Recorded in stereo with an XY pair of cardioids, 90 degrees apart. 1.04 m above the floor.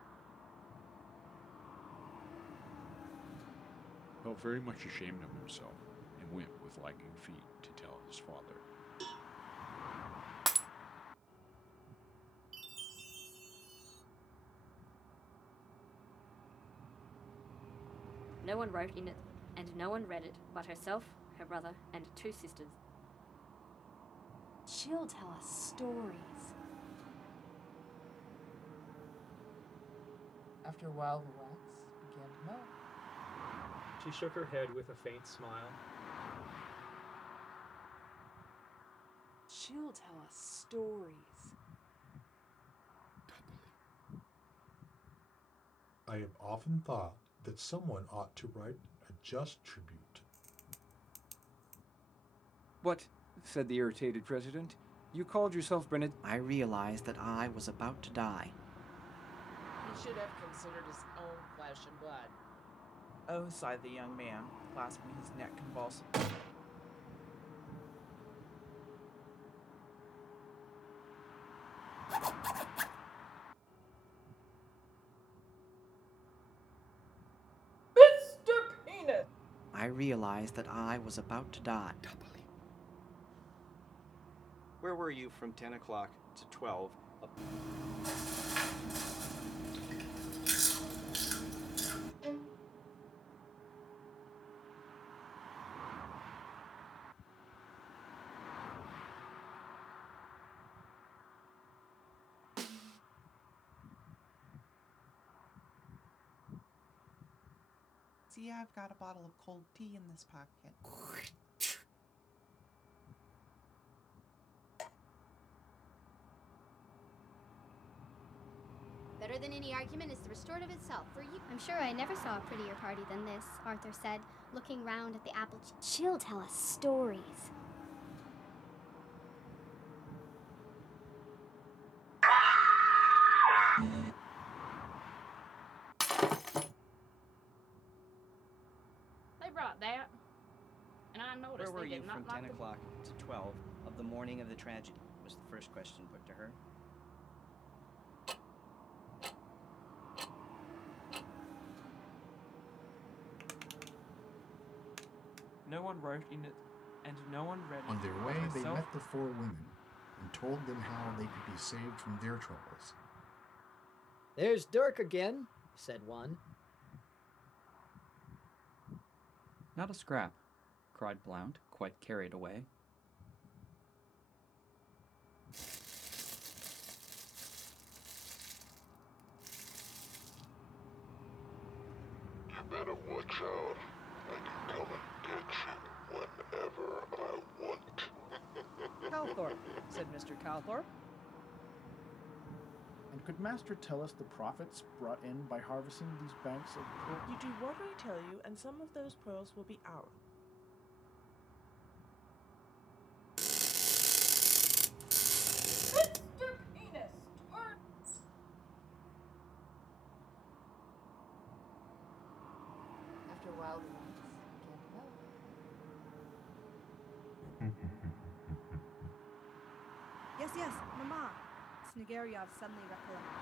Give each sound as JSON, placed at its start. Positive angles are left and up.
{"t": 4.2, "sound": "a man speaking", "azimuth_deg": 0, "distance_m": 0.5}
{"t": 9.0, "sound": "a cowbell", "azimuth_deg": -50, "distance_m": 0.7}
{"t": 10.5, "sound": "breaking glass", "azimuth_deg": -25, "distance_m": 0.7}
{"t": 12.5, "sound": "a chime", "azimuth_deg": -55, "distance_m": 1.0}
{"t": 18.4, "sound": "a woman speaking", "azimuth_deg": -25, "distance_m": 0.7}
{"t": 24.7, "sound": "a woman speaking", "azimuth_deg": 10, "distance_m": 0.9}
{"t": 30.6, "sound": "a woman speaking", "azimuth_deg": -5, "distance_m": 1.0}
{"t": 34.0, "sound": "a man speaking", "azimuth_deg": -10, "distance_m": 0.8}
{"t": 39.5, "sound": "a woman speaking", "azimuth_deg": -10, "distance_m": 0.8}
{"t": 43.3, "sound": "whispering", "azimuth_deg": -55, "distance_m": 0.7}
{"t": 46.1, "sound": "a man speaking", "azimuth_deg": 5, "distance_m": 0.9}
{"t": 50.3, "sound": "a crack", "azimuth_deg": -5, "distance_m": 1.0}
{"t": 52.8, "sound": "a man speaking", "azimuth_deg": -15, "distance_m": 0.6}
{"t": 56.2, "sound": "a man speaking", "azimuth_deg": -55, "distance_m": 0.7}
{"t": 59.9, "sound": "a woman speaking", "azimuth_deg": -40, "distance_m": 0.8}
{"t": 63.3, "sound": "a woman speaking", "azimuth_deg": 5, "distance_m": 0.9}
{"t": 66.1, "sound": "a gunshot", "azimuth_deg": -65, "distance_m": 0.6}
{"t": 72.1, "sound": "a zipper", "azimuth_deg": 40, "distance_m": 0.7}
{"t": 78.0, "sound": "a shout", "azimuth_deg": -35, "distance_m": 0.6}
{"t": 79.7, "sound": "a man speaking", "azimuth_deg": -5, "distance_m": 0.5}
{"t": 82.0, "sound": "whispering", "azimuth_deg": -10, "distance_m": 0.6}
{"t": 84.8, "sound": "a man speaking", "azimuth_deg": -15, "distance_m": 0.8}
{"t": 87.4, "sound": "chewing", "azimuth_deg": -30, "distance_m": 1.0}
{"t": 92.2, "sound": "a violin", "azimuth_deg": -25, "distance_m": 0.5}
{"t": 102.6, "sound": "a snare drum", "azimuth_deg": -65, "distance_m": 0.6}
{"t": 108.3, "sound": "a woman speaking", "azimuth_deg": 20, "distance_m": 0.8}
{"t": 110.8, "sound": "throat clearing", "azimuth_deg": -25, "distance_m": 0.7}
{"t": 114.8, "sound": "dripping", "azimuth_deg": 65, "distance_m": 0.5}
{"t": 119.2, "sound": "a woman speaking", "azimuth_deg": -25, "distance_m": 0.8}
{"t": 121.5, "sound": "a woman speaking", "azimuth_deg": 40, "distance_m": 0.7}
{"t": 125.8, "sound": "a woman speaking", "azimuth_deg": 10, "distance_m": 0.6}
{"t": 132.2, "sound": "a scream", "azimuth_deg": -65, "distance_m": 1.1}
{"t": 136.0, "sound": "breaking glass", "azimuth_deg": 15, "distance_m": 0.9}
{"t": 139.4, "sound": "a woman speaking", "azimuth_deg": -65, "distance_m": 0.8}
{"t": 141.6, "sound": "a man speaking", "azimuth_deg": -35, "distance_m": 0.6}
{"t": 148.3, "sound": "ticking", "azimuth_deg": -40, "distance_m": 0.6}
{"t": 153.4, "sound": "tapping", "azimuth_deg": -55, "distance_m": 0.6}
{"t": 155.7, "sound": "a woman speaking", "azimuth_deg": 25, "distance_m": 0.8}
{"t": 157.9, "sound": "a man speaking", "azimuth_deg": 5, "distance_m": 1.1}
{"t": 164.4, "sound": "a man speaking", "azimuth_deg": 30, "distance_m": 0.6}
{"t": 169.8, "sound": "a man speaking", "azimuth_deg": -50, "distance_m": 0.6}
{"t": 175.5, "sound": "crumpling", "azimuth_deg": -35, "distance_m": 0.9}
{"t": 182.5, "sound": "laughter", "azimuth_deg": 15, "distance_m": 0.6}
{"t": 189.1, "sound": "a woman speaking", "azimuth_deg": -5, "distance_m": 0.5}
{"t": 193.1, "sound": "a man speaking", "azimuth_deg": 35, "distance_m": 0.7}
{"t": 197.3, "sound": "a woman speaking", "azimuth_deg": 15, "distance_m": 0.7}
{"t": 203.4, "sound": "crushing", "azimuth_deg": -50, "distance_m": 0.7}
{"t": 205.9, "sound": "a shout", "azimuth_deg": 5, "distance_m": 1.2}
{"t": 208.0, "sound": "a bird", "azimuth_deg": -65, "distance_m": 0.7}
{"t": 213.3, "sound": "a woman speaking", "azimuth_deg": -60, "distance_m": 0.9}
{"t": 217.4, "sound": "laughter", "azimuth_deg": 5, "distance_m": 0.8}
{"t": 220.4, "sound": "a woman speaking", "azimuth_deg": -50, "distance_m": 0.6}